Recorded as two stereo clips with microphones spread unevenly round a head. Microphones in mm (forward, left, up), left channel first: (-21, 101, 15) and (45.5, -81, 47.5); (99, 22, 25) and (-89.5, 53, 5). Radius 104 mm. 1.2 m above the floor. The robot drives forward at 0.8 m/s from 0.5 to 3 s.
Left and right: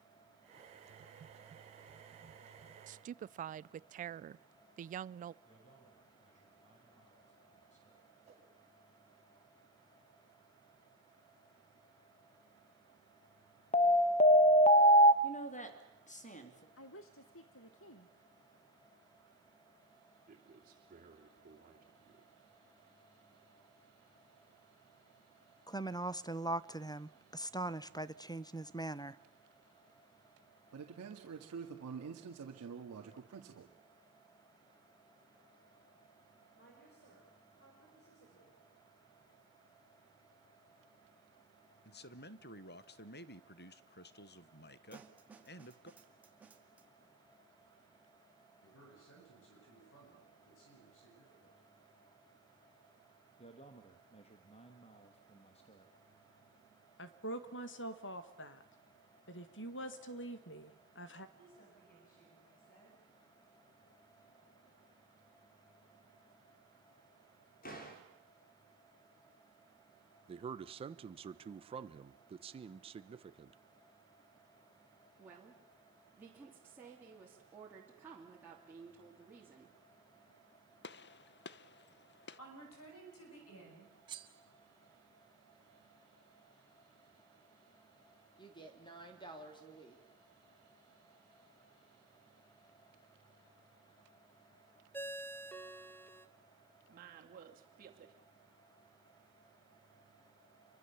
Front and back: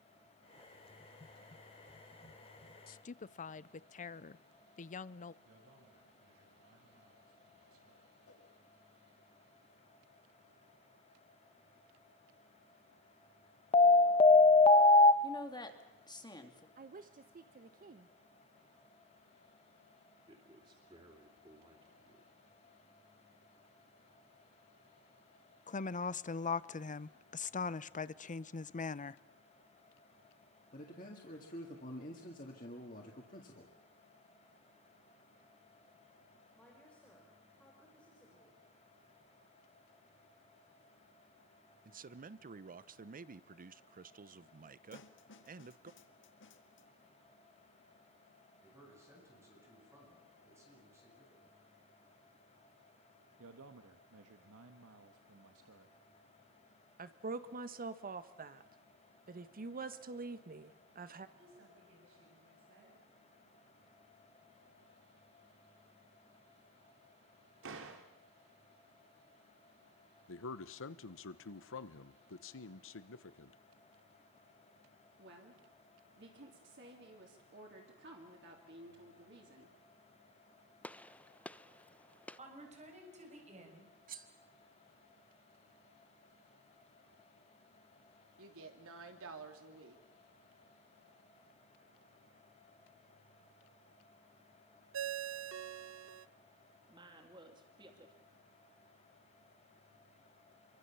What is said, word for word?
Stupefied with terror, the young Nulp You know that sand. I wish to speak to the king. It was very polite of you. Clement Austin looked at him, astonished by the change in his manner. But it depends for its truth upon an instance of a general logical principle. My dear sir, how could this assist you? In sedimentary rocks, there may be produced crystals of mica and of gold. The word sentence or two from it, it seems significant. The odometer measured nine miles from my stirrup. I've broke myself off that. But if you was to leave me, I've had this obligation instead. They heard a sentence or two from him that seemed significant. Well, Vikinsk say he was ordered to come without being told the reason. On returning to the inn, you get nine dollars a week. Mine was filthy.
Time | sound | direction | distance
2.9 | a woman speaking | 25° right | 0.6 m
5.4 | a man speaking | 170° left | 8.5 m
8.2 | a whoosh | 10° right | 8 m
13.7 | an alarm | 50° left | 0.9 m
15.2 | a woman speaking | 60° left | 3 m
16.8 | a woman speaking | 125° left | 1.0 m
20.3 | a man speaking | 125° right | 3 m
25.7 | a woman speaking | 45° left | 0.7 m
30.7 | a man speaking | 65° right | 2 m
36.5 | a woman speaking | 75° left | 5 m
41.9 | a man speaking | 135° left | 0.9 m
44.9 | a snare drum | 15° left | 2.0 m
48.6 | a man speaking | 95° left | 9.5 m
53.4 | a man speaking | 170° left | 1.4 m
57.0 | a woman speaking | 130° left | 1.5 m
61.4 | a woman speaking | 160° left | 8 m
67.6 | a door slam | 160° left | 3 m
70.3 | a man speaking | 5° right | 1.1 m
75.2 | a woman speaking | 150° right | 3 m
80.8 | a gunshot | 75° left | 0.5 m
82.4 | a woman speaking | 115° left | 6 m
84.1 | cutlery clinking | 135° right | 1.4 m
88.4 | a woman speaking | straight behind | 3 m
94.9 | a ringtone | 165° right | 0.6 m
96.9 | a woman speaking | 120° right | 2.5 m